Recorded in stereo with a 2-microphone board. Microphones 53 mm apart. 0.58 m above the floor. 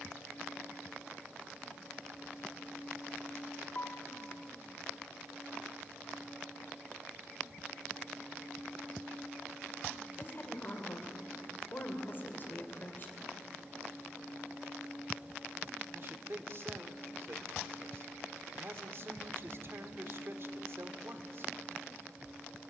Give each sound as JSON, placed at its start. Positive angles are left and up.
{"t": 3.8, "sound": "a piano", "side_deg": 45, "distance_m": 1.1}
{"t": 10.2, "sound": "a woman speaking", "side_deg": 40, "distance_m": 2.5}
{"t": 15.9, "sound": "a man speaking", "side_deg": -50, "distance_m": 1.2}